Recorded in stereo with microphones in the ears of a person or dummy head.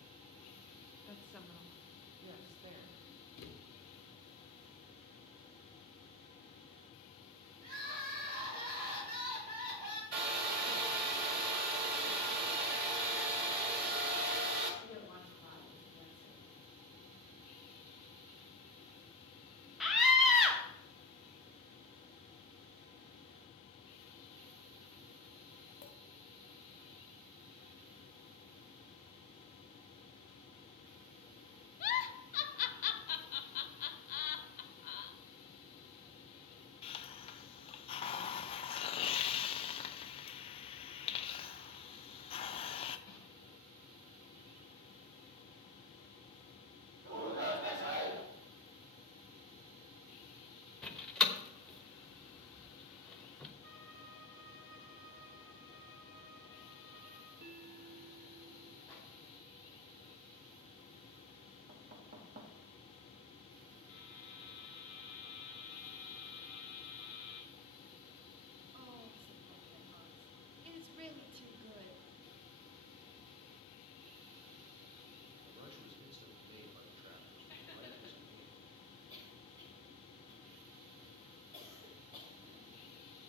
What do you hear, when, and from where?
1.1 s a woman speaking: 10° left (ahead or behind), 0.9 m; by 3.0 s 45° right (ahead or behind), 1.3 m
3.4 s a thud: 60° left (ahead or behind), 1.4 m
7.6 s crying: 50° right (ahead or behind), 1.8 m
10.1 s a hair dryer: 50° right (ahead or behind), 1.9 m
14.8 s a woman speaking: 25° left (ahead or behind), 3 m
19.8 s a scream: 5° right (ahead or behind), 1.5 m
25.8 s a clink: 55° left (ahead or behind), 1.1 m
31.8 s a giggle: 50° left (ahead or behind), 0.9 m
36.8 s a hiss: 20° left (ahead or behind), 0.5 m
43.1 s a snare drum: 15° left (ahead or behind), 2.5 m
47.0 s a shout: 60° right (ahead or behind), 2.5 m
50.8 s a door slam: 5° left (ahead or behind), 0.9 m
53.6 s a violin: 60° right (ahead or behind), 3.5 m
57.4 s a bell: 50° right (ahead or behind), 0.6 m
58.9 s a microwave: 10° left (ahead or behind), 5 m
61.7 s knocking: 40° right (ahead or behind), 1.1 m
63.9 s a buzzer: 70° left (ahead or behind), 3 m
68.7 s a woman speaking: 25° right (ahead or behind), 1.1 m
75.5 s a man speaking: 30° right (ahead or behind), 1.3 m
77.5 s laughter: 10° left (ahead or behind), 2.5 m
79.1 s a cough: 25° right (ahead or behind), 3 m